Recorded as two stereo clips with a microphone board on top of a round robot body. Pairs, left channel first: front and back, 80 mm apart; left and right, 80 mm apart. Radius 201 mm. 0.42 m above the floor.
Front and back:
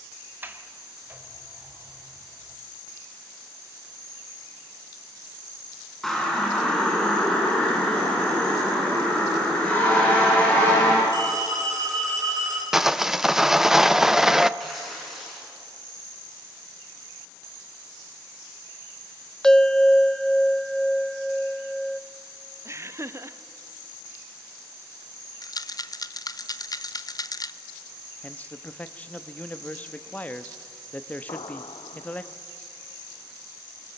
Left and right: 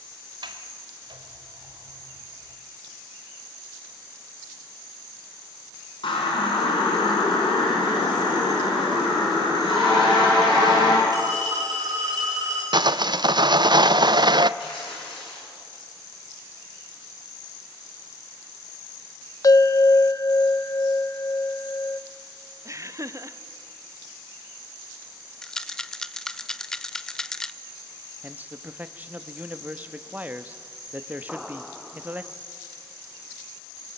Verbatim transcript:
Hence, the perfection of the universe requires that there should be intellect.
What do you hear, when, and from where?
0.4 s a sliding door: 115° right, 1.2 m
6.0 s a siren: 85° left, 5 m; by 11.0 s 70° left, 8.5 m
11.1 s a phone ringing: 125° right, 5 m
12.7 s sawing: 95° right, 0.7 m
14.6 s tearing paper: 90° left, 7 m
19.4 s a bell: 80° left, 0.9 m
22.6 s laughter: 130° right, 1.2 m
25.4 s a rattle: 10° left, 0.7 m
28.2 s a man speaking: 50° right, 1.2 m
31.3 s an explosion: straight ahead, 0.7 m